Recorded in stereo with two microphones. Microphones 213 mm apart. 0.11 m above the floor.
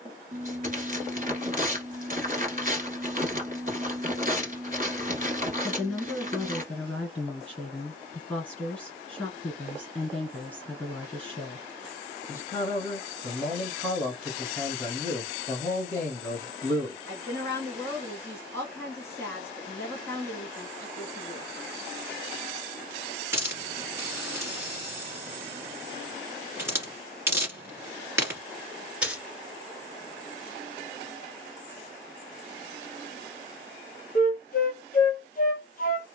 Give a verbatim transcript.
With the number of letters that arrived in Lord Shaving, the Fosters, shopkeepers, and bankers had the largest share. However, the moment Karloff puts his hands on you, the whole game goes blue. I've been around the world and used all kinds of sass, but never found anything equal to you.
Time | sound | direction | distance
0.3 | tearing paper | 40° right (ahead or behind) | 0.9 m
5.6 | a woman speaking | 5° left (ahead or behind) | 1.7 m
12.3 | a man speaking | 10° left (ahead or behind) | 1.7 m
17.1 | a woman speaking | 10° left (ahead or behind) | 1.4 m
23.3 | a hiss | 10° right (ahead or behind) | 1.4 m
29.0 | a dropped coin | 5° right (ahead or behind) | 0.7 m
34.1 | a flute | 40° left (ahead or behind) | 0.7 m